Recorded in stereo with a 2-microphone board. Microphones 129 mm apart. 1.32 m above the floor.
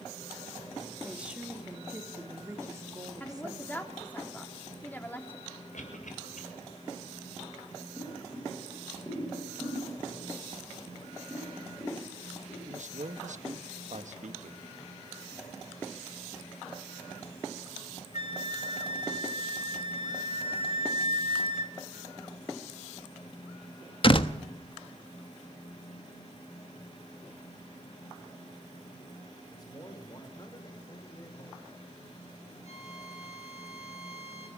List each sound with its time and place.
1.0 s a woman speaking: 10° right (ahead or behind), 3.5 m; by 3.9 s 40° right (ahead or behind), 3 m
3.2 s a woman speaking: 15° left (ahead or behind), 3.5 m
5.7 s a cough: 75° left (ahead or behind), 7.5 m
8.0 s boiling: 15° left (ahead or behind), 7 m
12.7 s a man speaking: 70° right (ahead or behind), 1.5 m
18.1 s a flute: 40° right (ahead or behind), 3 m
24.0 s a door slam: 40° left (ahead or behind), 1.2 m
29.5 s a man speaking: 30° left (ahead or behind), 4.5 m
32.6 s a violin: 55° left (ahead or behind), 9.5 m